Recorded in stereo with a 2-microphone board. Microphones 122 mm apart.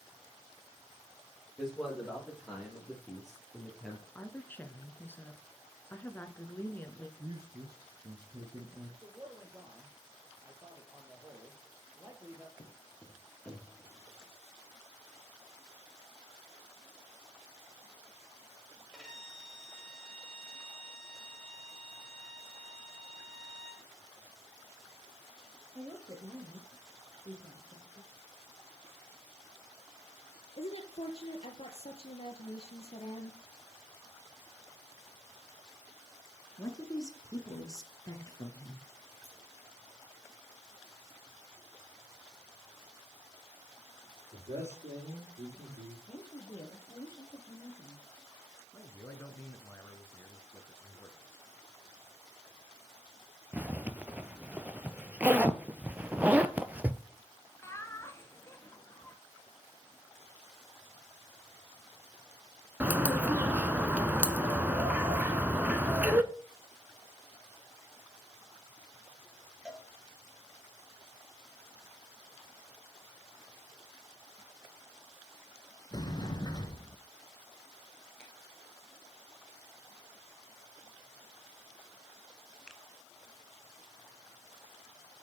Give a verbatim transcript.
This was about the time of the feast in the temple. Arthur challenged and said, I have acted leniently. Eustace was taken as the word of God. I thought it on the whole, likely that I looked at night, we thought something. Isn't it fortunate I've got such an imagination, said Anne? What do these people expect from me? The best thing we can do. Thank you, dear. I wish I could imagine. Thank you. I don't mean that Myra was here to slip it in work.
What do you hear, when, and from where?
1.6 s a man speaking: 5° right (ahead or behind), 5 m; by 4.0 s 5° left (ahead or behind), 3.5 m
4.2 s a woman speaking: 15° left (ahead or behind), 1.4 m
7.2 s a man speaking: 35° right (ahead or behind), 1.7 m
9.0 s a man speaking: 20° right (ahead or behind), 2.5 m
12.6 s footsteps: 25° left (ahead or behind), 3.5 m; by 14.3 s 5° left (ahead or behind), 5 m
18.9 s a violin: 5° left (ahead or behind), 5 m
25.8 s a woman speaking: 25° right (ahead or behind), 2.5 m
30.6 s a woman speaking: 55° left (ahead or behind), 2 m
36.6 s a man speaking: 25° left (ahead or behind), 2 m
39.2 s scissors: 80° right, 4.5 m
44.3 s a man speaking: 70° right (ahead or behind), 5 m
46.1 s a woman speaking: 35° left (ahead or behind), 3 m
48.7 s a man speaking: 20° left (ahead or behind), 1.7 m
53.5 s a zipper: 15° right (ahead or behind), 0.8 m
57.6 s laughter: 20° left (ahead or behind), 2 m
62.8 s a bird: 15° right (ahead or behind), 1.0 m
69.7 s a cowbell: 5° right (ahead or behind), 1.5 m
75.9 s a sliding door: 35° left (ahead or behind), 0.9 m
78.2 s a finger snap: 10° left (ahead or behind), 3.5 m
82.7 s a finger snap: 5° left (ahead or behind), 0.9 m